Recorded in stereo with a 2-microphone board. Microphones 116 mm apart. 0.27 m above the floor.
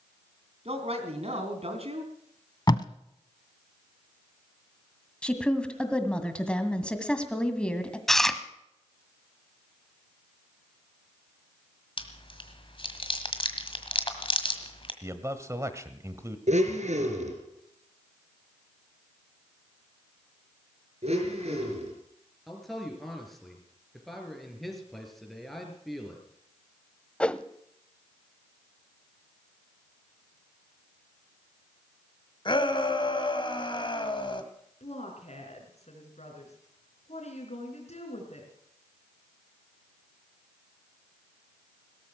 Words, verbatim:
Don't rightly know, don't you? She proved a good mother to them and successfully reared a The above selection includes I'll tell you honestly, if I were in his place today, I'd feel it. Blockhead, said his brothers. What are you going to do with it?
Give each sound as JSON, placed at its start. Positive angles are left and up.
{"t": 0.7, "sound": "a man speaking", "side_deg": -60, "distance_m": 3.0}
{"t": 2.7, "sound": "tape being pulled", "side_deg": 40, "distance_m": 0.8}
{"t": 5.2, "sound": "a woman speaking", "side_deg": 10, "distance_m": 1.6}
{"t": 8.1, "sound": "chewing", "side_deg": 5, "distance_m": 0.8}
{"t": 12.0, "sound": "chewing", "side_deg": 45, "distance_m": 1.6}
{"t": 15.0, "sound": "a man speaking", "side_deg": -25, "distance_m": 1.3}
{"t": 16.5, "sound": "a blender", "side_deg": -80, "distance_m": 2.5}
{"t": 21.0, "sound": "a blender", "side_deg": -65, "distance_m": 5.0}
{"t": 22.5, "sound": "a man speaking", "side_deg": 0, "distance_m": 4.0}
{"t": 27.2, "sound": "a whoosh", "side_deg": 10, "distance_m": 0.5}
{"t": 32.5, "sound": "a shout", "side_deg": 45, "distance_m": 2.0}
{"t": 34.8, "sound": "a woman speaking", "side_deg": 65, "distance_m": 4.0}